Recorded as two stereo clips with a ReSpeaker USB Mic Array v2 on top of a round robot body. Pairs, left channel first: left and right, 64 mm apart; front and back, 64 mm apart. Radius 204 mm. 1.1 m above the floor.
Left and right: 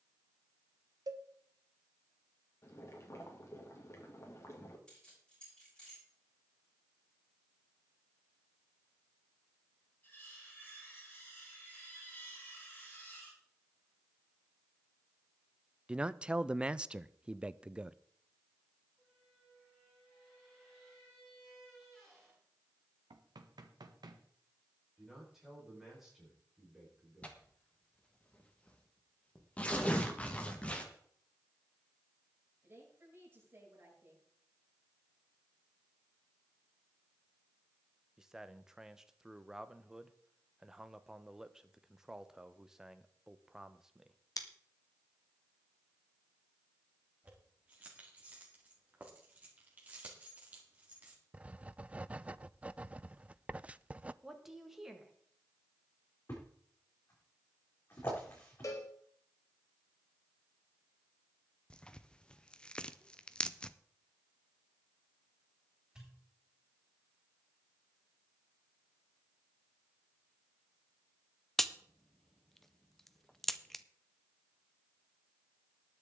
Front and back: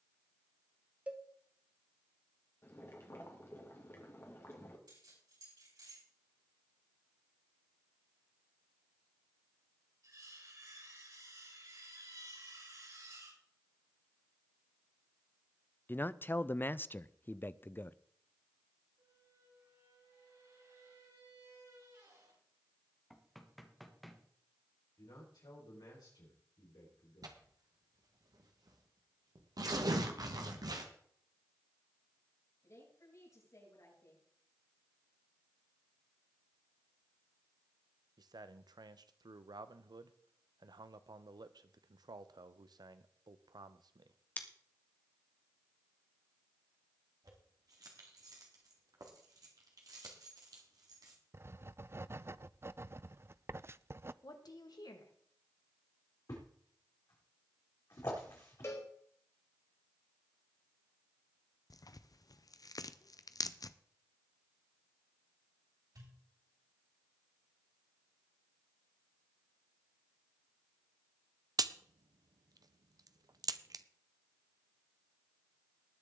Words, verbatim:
Do not tell the master, he begged the goat. Do not tell the master, he begged the goat. It ain't for me to say what I think. He sat entranced through Robin Hood and hung upon the lips of the contralto who sang, "Oh, Promise Me." What do you hear?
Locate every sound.
1.1 s a cowbell: 110° right, 1.2 m
2.6 s boiling: 50° left, 2.5 m
4.9 s keys jangling: 165° left, 7.5 m
10.0 s cutlery clinking: 155° left, 8.5 m
15.9 s a man speaking: 25° right, 0.6 m
19.0 s a squeak: 170° left, 5 m
23.1 s knocking: 90° right, 1.2 m
25.0 s a man speaking: 5° right, 4.5 m
27.2 s tearing paper: 160° left, 1.6 m
32.6 s a woman speaking: 40° right, 7 m
38.2 s a man speaking: 170° right, 0.7 m
44.4 s scissors: 65° left, 1.1 m
47.2 s keys jangling: 155° right, 2 m
51.3 s writing: 150° right, 0.5 m
54.2 s a woman speaking: 5° right, 1.8 m
56.3 s a thud: 35° left, 4.5 m
58.6 s a cowbell: 50° left, 1.1 m
61.7 s tearing paper: 15° left, 0.6 m
66.0 s a pop: 170° right, 7 m
71.6 s a crack: 175° left, 0.7 m